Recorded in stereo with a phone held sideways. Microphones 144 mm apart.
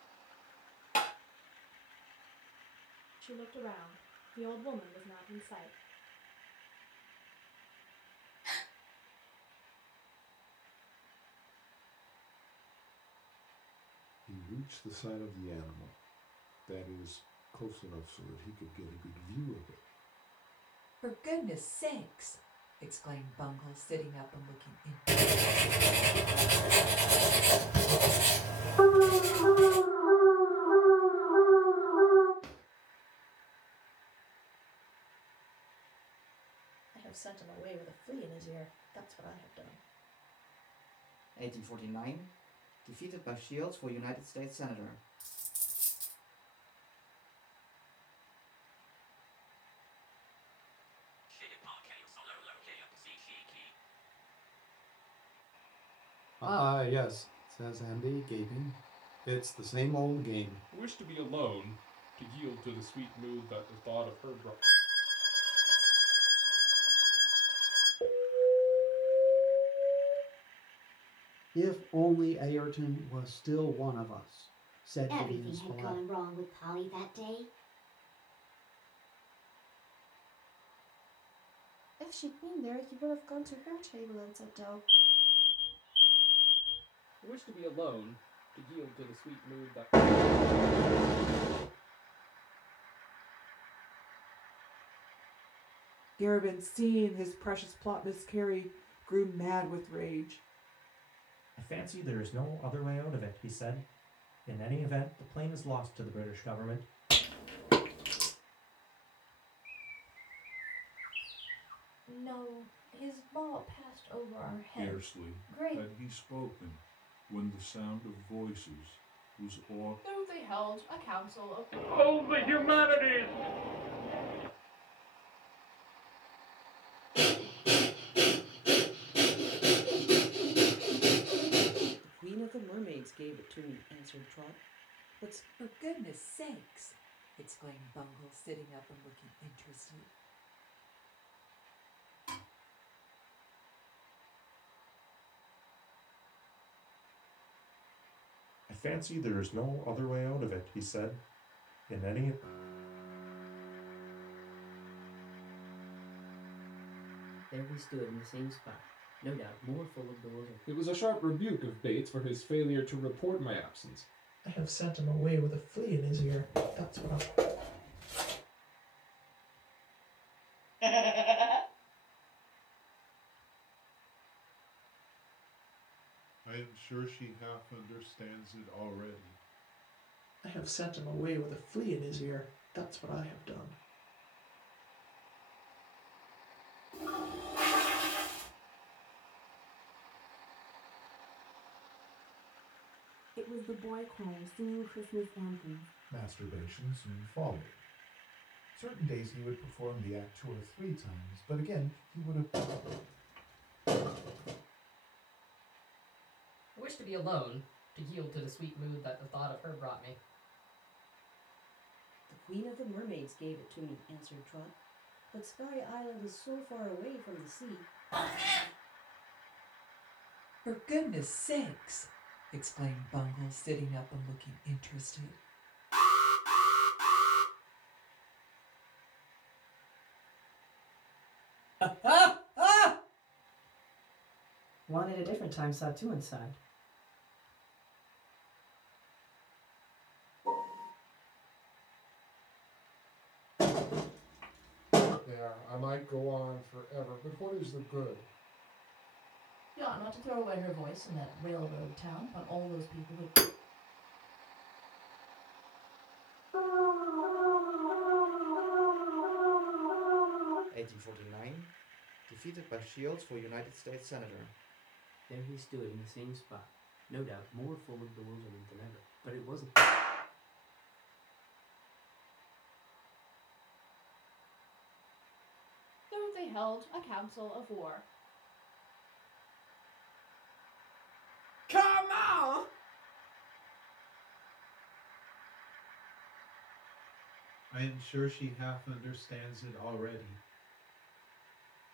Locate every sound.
0.9 s tapping: 65° left (ahead or behind), 0.6 m
3.2 s a woman speaking: 30° left (ahead or behind), 0.9 m
8.4 s a gasp: 60° left (ahead or behind), 1.4 m
14.3 s a man speaking: 20° left (ahead or behind), 0.6 m
21.0 s a woman speaking: 65° left (ahead or behind), 1.3 m
25.1 s writing: 55° left (ahead or behind), 1.9 m
28.8 s an alarm: 15° left (ahead or behind), 0.6 m
32.4 s a drawer: centre (ahead or behind), 0.5 m
36.9 s a woman speaking: 75° left (ahead or behind), 1.5 m
41.4 s a man speaking: 70° left (ahead or behind), 0.9 m
45.2 s a dropped coin: 30° left (ahead or behind), 0.9 m
51.3 s whispering: 5° left (ahead or behind), 0.7 m
56.4 s a man speaking: 30° left (ahead or behind), 0.6 m
60.7 s a man speaking: 60° right (ahead or behind), 0.7 m
64.6 s a violin: 15° left (ahead or behind), 0.7 m
68.0 s an alarm: 55° left (ahead or behind), 1.1 m
71.5 s a man speaking: 25° left (ahead or behind), 0.6 m
75.1 s a woman speaking: 35° left (ahead or behind), 1.0 m
82.0 s a woman speaking: 20° right (ahead or behind), 0.6 m
84.9 s a fire alarm: 55° left (ahead or behind), 1.6 m
87.2 s a man speaking: 80° left, 1.1 m
89.9 s an explosion: 20° left (ahead or behind), 0.8 m
96.2 s a woman speaking: 20° left (ahead or behind), 0.8 m
101.6 s a man speaking: 65° left (ahead or behind), 0.8 m
107.1 s a rattle: 35° left (ahead or behind), 0.8 m
109.7 s a bird: 65° left (ahead or behind), 0.6 m
112.1 s a woman speaking: 80° left, 1.6 m
114.8 s a man speaking: 70° left (ahead or behind), 0.7 m
120.0 s a woman speaking: 80° left, 1.6 m
121.7 s a shout: 70° left (ahead or behind), 0.9 m
127.2 s breathing: 40° left (ahead or behind), 1.1 m
132.0 s a woman speaking: 45° right (ahead or behind), 0.5 m
135.6 s a woman speaking: 15° left (ahead or behind), 0.9 m
142.3 s dishes clattering: 65° left (ahead or behind), 1.5 m
148.7 s a man speaking: 60° left (ahead or behind), 0.7 m
152.4 s a piano: 85° left, 1.3 m
157.5 s a man speaking: 75° left (ahead or behind), 1.5 m
160.7 s a man speaking: 45° left (ahead or behind), 0.5 m
164.4 s a woman speaking: 80° left, 1.6 m
166.2 s footsteps: 10° right (ahead or behind), 1.5 m; by 168.4 s 40° left (ahead or behind), 1.9 m
170.8 s laughter: 60° left (ahead or behind), 0.9 m
176.4 s a man speaking: 70° left (ahead or behind), 0.6 m
180.4 s a woman speaking: 50° left (ahead or behind), 1.0 m
186.9 s a toilet flushing: 10° left (ahead or behind), 0.9 m
193.4 s a woman speaking: 10° left (ahead or behind), 1.2 m
196.1 s a man speaking: 80° left, 1.6 m
202.5 s a thud: 25° right (ahead or behind), 0.9 m
206.8 s a man speaking: 85° left, 1.7 m
212.3 s a woman speaking: 55° left (ahead or behind), 0.9 m
218.1 s a cat meowing: 20° left (ahead or behind), 1.1 m
220.7 s a woman speaking: 65° left (ahead or behind), 1.4 m
225.9 s an alarm: 55° left (ahead or behind), 1.1 m
231.8 s a scream: 65° left (ahead or behind), 1.3 m
234.9 s a man speaking: 25° left (ahead or behind), 1.1 m
240.4 s a piano: 45° left (ahead or behind), 1.2 m
243.6 s a thud: 20° left (ahead or behind), 1.0 m
245.2 s a man speaking: 35° left (ahead or behind), 1.2 m
249.8 s a woman speaking: 85° left, 1.6 m
253.4 s hammering: 55° left (ahead or behind), 1.7 m
256.5 s an alarm: 60° left (ahead or behind), 1.1 m
260.7 s a man speaking: 75° right (ahead or behind), 0.5 m
265.3 s a man speaking: 15° left (ahead or behind), 1.1 m
269.8 s a clap: 25° left (ahead or behind), 1.0 m
276.1 s a woman speaking: 45° left (ahead or behind), 0.7 m
281.7 s a shout: 75° left (ahead or behind), 1.4 m
287.7 s a man speaking: 75° left (ahead or behind), 1.2 m